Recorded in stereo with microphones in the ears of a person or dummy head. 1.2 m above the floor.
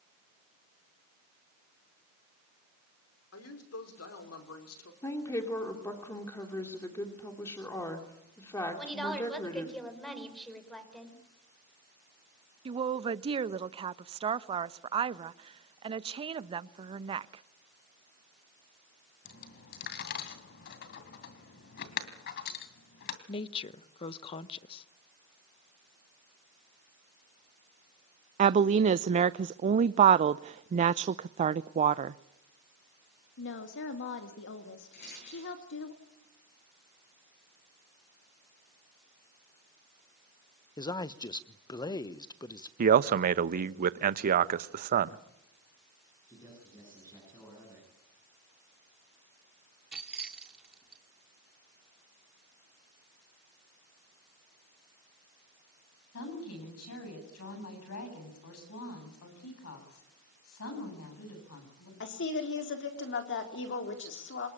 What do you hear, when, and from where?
3.3 s a woman speaking: 80° left, 4.5 m
5.0 s a woman speaking: 15° left (ahead or behind), 2.5 m
8.8 s a woman speaking: 5° left (ahead or behind), 5 m
12.7 s a woman speaking: 35° right (ahead or behind), 0.7 m
19.2 s a dropped coin: 55° left (ahead or behind), 2.5 m
23.3 s a woman speaking: 30° left (ahead or behind), 1.1 m
28.4 s a woman speaking: 40° right (ahead or behind), 0.5 m
33.4 s a woman speaking: 65° left (ahead or behind), 1.6 m
34.9 s a rattle: 55° left (ahead or behind), 9.5 m
40.8 s a man speaking: 20° left (ahead or behind), 0.9 m
42.8 s a man speaking: 50° right (ahead or behind), 0.8 m
46.3 s a man speaking: 15° left (ahead or behind), 9.5 m
49.9 s keys jangling: 5° right (ahead or behind), 1.7 m
56.1 s a woman speaking: 90° left, 8.5 m
62.0 s a woman speaking: 60° left (ahead or behind), 3.5 m